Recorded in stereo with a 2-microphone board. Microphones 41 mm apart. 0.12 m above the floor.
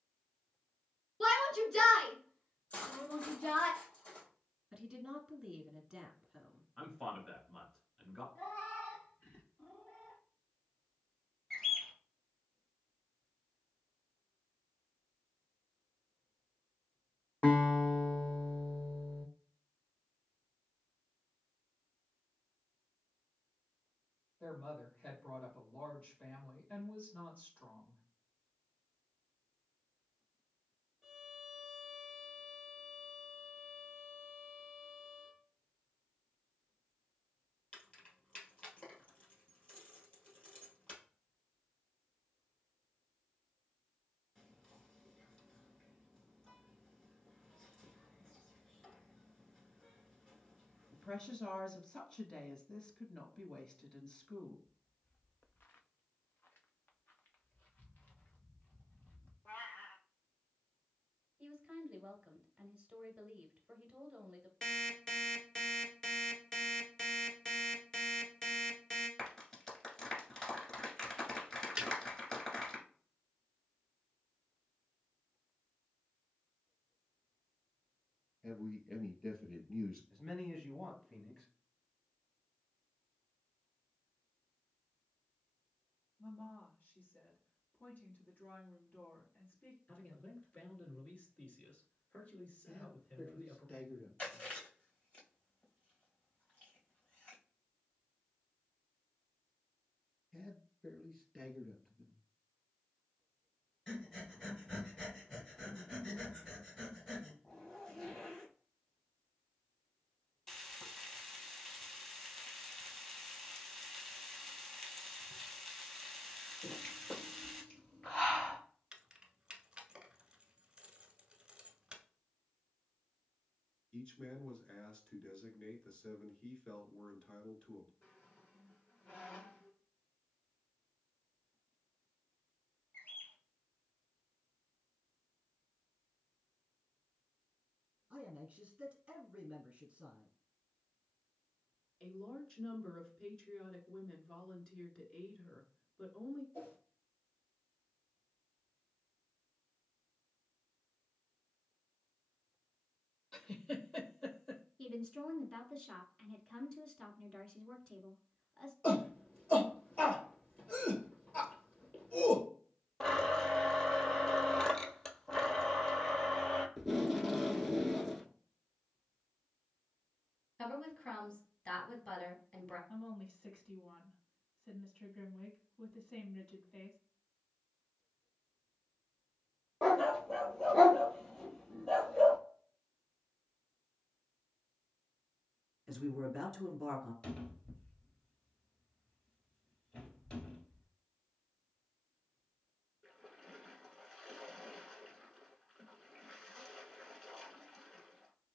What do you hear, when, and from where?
1.2 s a shout: centre (ahead or behind), 1.8 m; by 3.7 s 45° left (ahead or behind), 2.5 m
2.7 s cutlery clinking: 40° left (ahead or behind), 2 m
4.7 s a woman speaking: 10° right (ahead or behind), 1.3 m
6.8 s a man speaking: 10° left (ahead or behind), 1.7 m
8.3 s a cat meowing: 60° left (ahead or behind), 2 m
11.5 s a bird: 10° left (ahead or behind), 1.4 m
17.4 s a guitar: 40° left (ahead or behind), 1.6 m
24.4 s a woman speaking: 40° left (ahead or behind), 2.5 m
31.0 s a violin: 5° right (ahead or behind), 0.7 m
37.7 s keys jangling: 40° left (ahead or behind), 1.8 m
44.4 s whispering: 20° left (ahead or behind), 1.4 m
50.9 s a woman speaking: 20° left (ahead or behind), 1.4 m
54.7 s footsteps: 20° left (ahead or behind), 0.6 m; by 59.4 s 55° left (ahead or behind), 2 m
59.5 s a cat meowing: 65° left (ahead or behind), 1.1 m
61.4 s a woman speaking: 20° right (ahead or behind), 1.1 m
64.6 s an alarm clock: 15° left (ahead or behind), 1.1 m
69.2 s a clap: 15° left (ahead or behind), 1.6 m
71.8 s a snare drum: 20° right (ahead or behind), 0.6 m
78.4 s a man speaking: 15° left (ahead or behind), 2.5 m
80.1 s a man speaking: 20° left (ahead or behind), 1.9 m
86.2 s a woman speaking: 50° left (ahead or behind), 2 m
89.9 s a man speaking: 45° left (ahead or behind), 1.8 m
92.7 s a man speaking: 45° left (ahead or behind), 2 m
94.2 s chewing: 40° left (ahead or behind), 2.5 m
100.3 s a man speaking: 15° left (ahead or behind), 2.5 m
103.9 s breathing: 20° left (ahead or behind), 2.0 m
107.4 s a zipper: 30° left (ahead or behind), 2 m
110.5 s frying: 15° left (ahead or behind), 1.3 m
116.6 s a pop: 40° left (ahead or behind), 2.5 m
118.9 s keys jangling: 20° right (ahead or behind), 0.9 m
123.9 s a man speaking: 25° left (ahead or behind), 1.4 m
128.0 s a squeak: 65° left (ahead or behind), 2.5 m
132.9 s a bird: 60° left (ahead or behind), 1.2 m
138.1 s a man speaking: 25° right (ahead or behind), 1.6 m
142.0 s a woman speaking: 15° left (ahead or behind), 1.2 m
146.5 s a whoosh: 55° left (ahead or behind), 2 m
153.3 s a giggle: 15° left (ahead or behind), 0.8 m
154.8 s a woman speaking: 20° left (ahead or behind), 1.1 m
158.8 s a shout: 40° left (ahead or behind), 2 m
163.0 s a blender: 15° left (ahead or behind), 0.8 m
166.8 s tape being pulled: 5° left (ahead or behind), 0.6 m
170.6 s a woman speaking: 30° left (ahead or behind), 2.0 m
172.9 s a woman speaking: 25° left (ahead or behind), 2.5 m
179.8 s a dog barking: 20° left (ahead or behind), 0.9 m
185.9 s a man speaking: centre (ahead or behind), 1.4 m
187.2 s a cupboard door: 30° left (ahead or behind), 1.8 m
193.0 s a splash: 15° left (ahead or behind), 1.2 m